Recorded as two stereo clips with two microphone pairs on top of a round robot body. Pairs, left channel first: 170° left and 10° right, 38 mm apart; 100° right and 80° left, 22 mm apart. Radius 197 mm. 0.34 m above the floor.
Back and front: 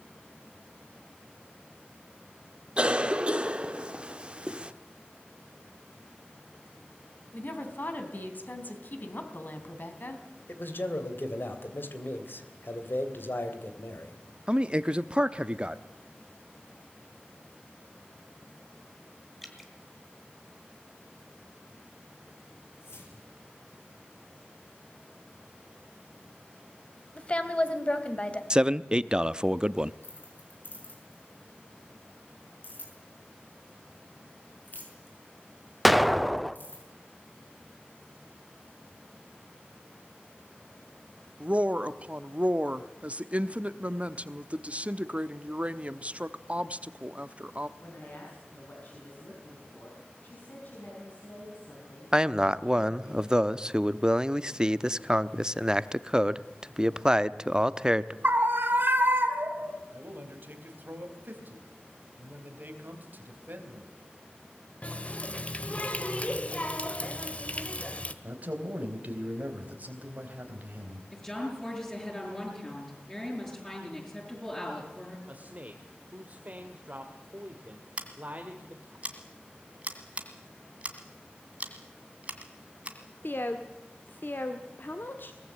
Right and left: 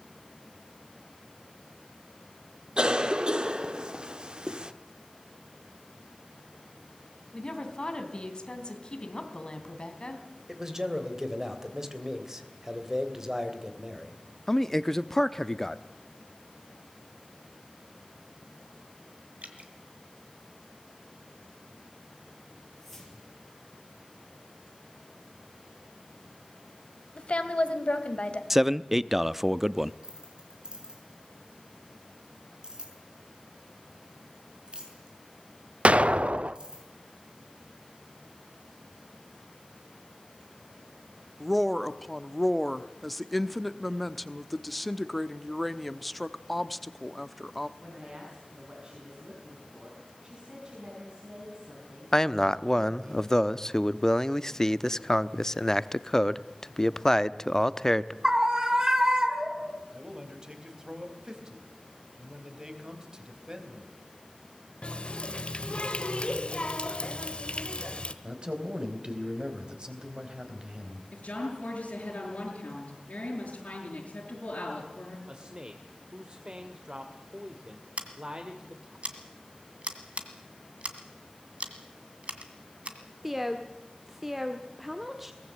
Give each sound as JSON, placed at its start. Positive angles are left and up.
{"t": 2.8, "sound": "a cough", "azimuth_deg": 45, "distance_m": 1.6}
{"t": 7.3, "sound": "a woman speaking", "azimuth_deg": -150, "distance_m": 3.5}
{"t": 10.5, "sound": "a man speaking", "azimuth_deg": 150, "distance_m": 3.0}
{"t": 14.5, "sound": "a man speaking", "azimuth_deg": -40, "distance_m": 0.9}
{"t": 19.4, "sound": "dripping", "azimuth_deg": 80, "distance_m": 2.5}
{"t": 22.8, "sound": "a whoosh", "azimuth_deg": 180, "distance_m": 6.0}
{"t": 27.1, "sound": "a woman speaking", "azimuth_deg": -130, "distance_m": 2.5}
{"t": 28.5, "sound": "a man speaking", "azimuth_deg": 10, "distance_m": 0.8}
{"t": 30.0, "sound": "keys jangling", "azimuth_deg": 135, "distance_m": 6.0}
{"t": 35.9, "sound": "an explosion", "azimuth_deg": 80, "distance_m": 0.7}
{"t": 41.4, "sound": "a woman speaking", "azimuth_deg": -15, "distance_m": 1.2}
{"t": 47.8, "sound": "a woman speaking", "azimuth_deg": 130, "distance_m": 5.5}
{"t": 52.1, "sound": "a man speaking", "azimuth_deg": -55, "distance_m": 0.9}
{"t": 58.2, "sound": "a scream", "azimuth_deg": 25, "distance_m": 4.0}
{"t": 59.9, "sound": "a man speaking", "azimuth_deg": 25, "distance_m": 3.5}
{"t": 64.8, "sound": "a running tap", "azimuth_deg": -135, "distance_m": 1.6}
{"t": 68.2, "sound": "a man speaking", "azimuth_deg": 35, "distance_m": 3.5}
{"t": 71.1, "sound": "a woman speaking", "azimuth_deg": -120, "distance_m": 7.0}
{"t": 75.3, "sound": "a man speaking", "azimuth_deg": 35, "distance_m": 2.0}
{"t": 78.0, "sound": "scissors", "azimuth_deg": 50, "distance_m": 2.0}
{"t": 83.2, "sound": "a woman speaking", "azimuth_deg": 160, "distance_m": 1.6}